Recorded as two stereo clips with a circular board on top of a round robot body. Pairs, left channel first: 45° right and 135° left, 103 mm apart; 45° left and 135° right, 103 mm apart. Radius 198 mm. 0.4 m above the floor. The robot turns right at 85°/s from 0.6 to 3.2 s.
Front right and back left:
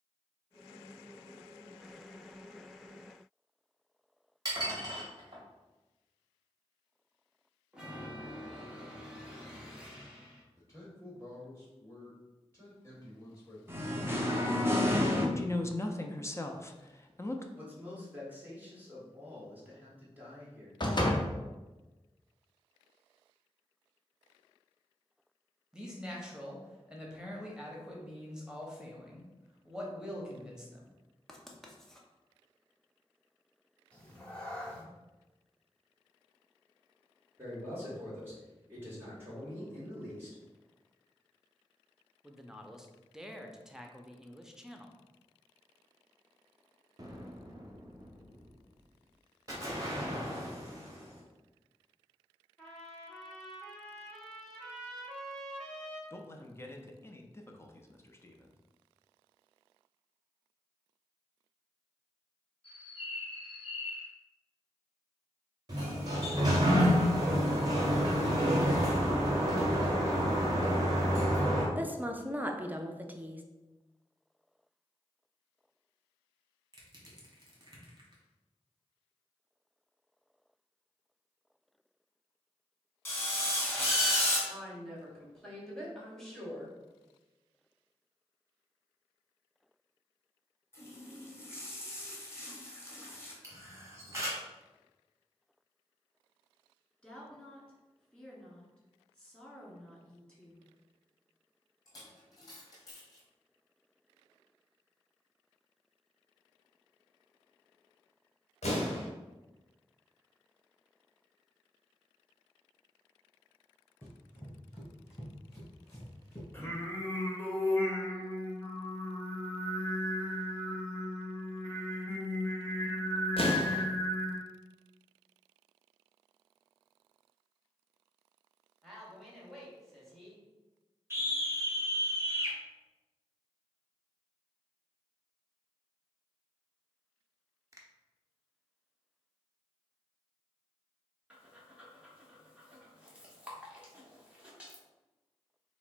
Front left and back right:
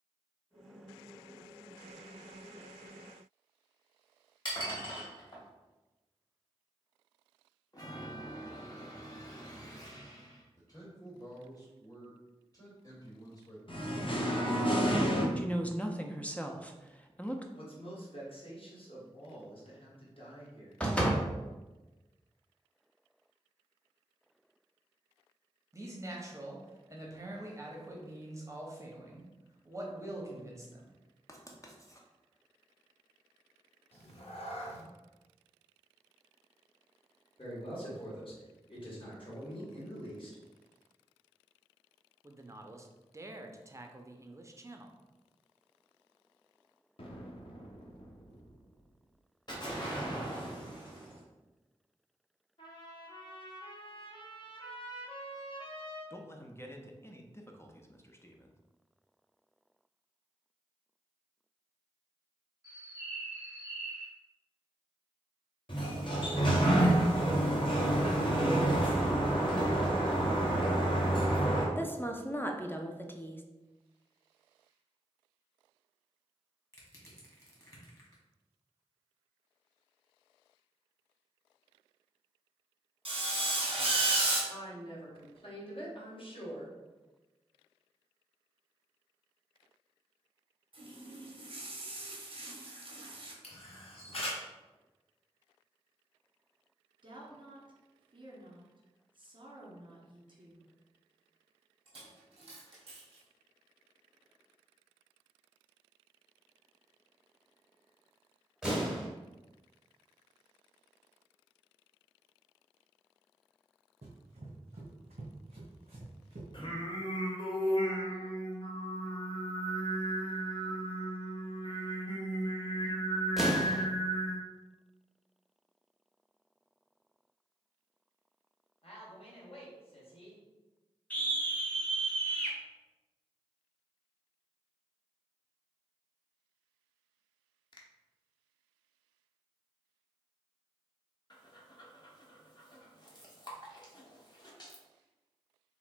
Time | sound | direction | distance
4.5 | dishes clattering | 80° left | 2.0 m
7.7 | a chime | 60° left | 1.6 m
10.6 | a man speaking | 10° left | 1.7 m
13.7 | singing | 70° left | 0.9 m
15.4 | a woman speaking | 15° right | 0.8 m
17.5 | a man speaking | 65° left | 1.9 m
20.8 | a door slam | 30° right | 1.2 m
25.7 | a man speaking | 150° right | 1.2 m
31.3 | writing | 40° left | 1.1 m
33.9 | a cat meowing | 35° left | 1.2 m
37.4 | a man speaking | 70° left | 2 m
42.2 | a man speaking | 145° right | 0.8 m
47.0 | an explosion | 80° left | 0.7 m
49.5 | an explosion | 85° left | 1.8 m
52.6 | a trumpet | 40° left | 1.6 m
56.1 | a man speaking | straight ahead | 0.9 m
62.6 | a bird | 75° right | 1.7 m
65.7 | a sliding door | 85° left | 1.4 m
71.8 | a woman speaking | 85° left | 0.8 m
76.7 | crushing | 95° left | 1.9 m
83.0 | a drill | 110° right | 2 m
84.5 | a woman speaking | 40° left | 2 m
90.7 | a running tap | 110° right | 1.5 m
93.4 | a camera shutter | 70° left | 1.3 m
97.0 | a woman speaking | 120° right | 1.9 m
101.8 | a dropped coin | 100° right | 2.5 m
108.6 | an explosion | 50° right | 1.3 m
114.0 | running footsteps | 120° right | 0.9 m
116.5 | singing | 20° left | 1.5 m
123.4 | an explosion | 45° right | 0.9 m
128.8 | a man speaking | 45° left | 1.9 m
131.1 | a scream | 105° left | 1.2 m
137.7 | a finger snap | 80° left | 0.9 m
141.3 | breathing | 60° left | 1.5 m